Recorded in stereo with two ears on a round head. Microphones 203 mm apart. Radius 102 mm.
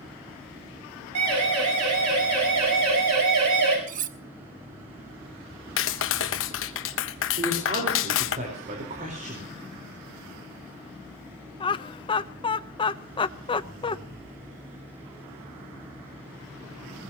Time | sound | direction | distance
1.1 | a siren | 80° right | 8 m
3.9 | cutlery clinking | 35° right (ahead or behind) | 0.8 m
5.8 | a clap | 60° left (ahead or behind) | 1.0 m
7.4 | a man speaking | 35° right (ahead or behind) | 4 m
11.6 | laughter | 20° left (ahead or behind) | 0.7 m